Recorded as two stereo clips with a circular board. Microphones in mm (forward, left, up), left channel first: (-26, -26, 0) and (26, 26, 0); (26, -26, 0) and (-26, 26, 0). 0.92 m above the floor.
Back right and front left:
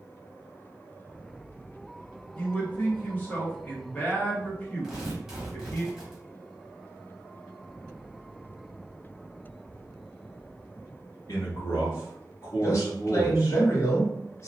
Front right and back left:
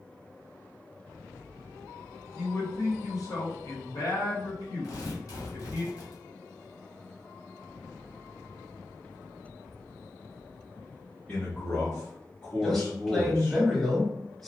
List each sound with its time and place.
2.4 s a man speaking: 70° right, 1.0 m
4.8 s tearing paper: 35° right, 1.2 m
11.3 s a man speaking: 105° right, 1.6 m
12.6 s a man speaking: 130° right, 1.1 m